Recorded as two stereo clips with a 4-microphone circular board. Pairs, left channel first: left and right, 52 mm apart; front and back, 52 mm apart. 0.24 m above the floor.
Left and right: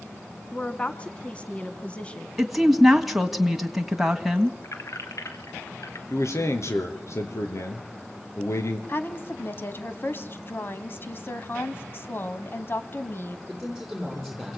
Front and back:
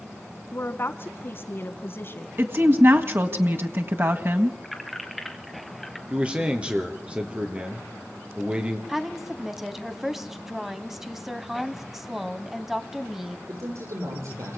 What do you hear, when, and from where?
0.5 s a woman speaking: 30° left, 1.7 m
2.4 s a woman speaking: 170° right, 1.7 m
4.6 s keys jangling: 90° left, 3 m
6.1 s a man speaking: 115° left, 5 m
8.9 s a woman speaking: 100° left, 2 m
13.5 s a man speaking: straight behind, 9.5 m